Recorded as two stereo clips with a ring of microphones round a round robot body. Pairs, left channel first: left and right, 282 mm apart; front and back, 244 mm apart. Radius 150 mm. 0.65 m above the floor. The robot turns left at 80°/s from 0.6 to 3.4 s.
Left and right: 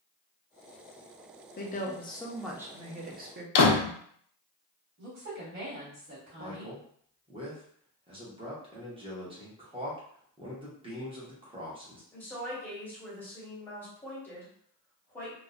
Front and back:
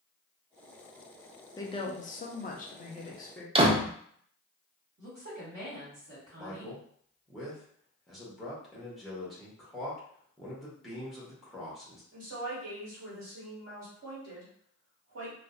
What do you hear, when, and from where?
1.6 s a woman speaking: 70° left, 0.6 m; by 3.5 s 80° right, 0.6 m
3.5 s a door slam: 110° left, 0.5 m
5.0 s a woman speaking: 125° right, 1.3 m
6.4 s a man speaking: 90° right, 1.0 m
12.1 s a woman speaking: 170° left, 1.3 m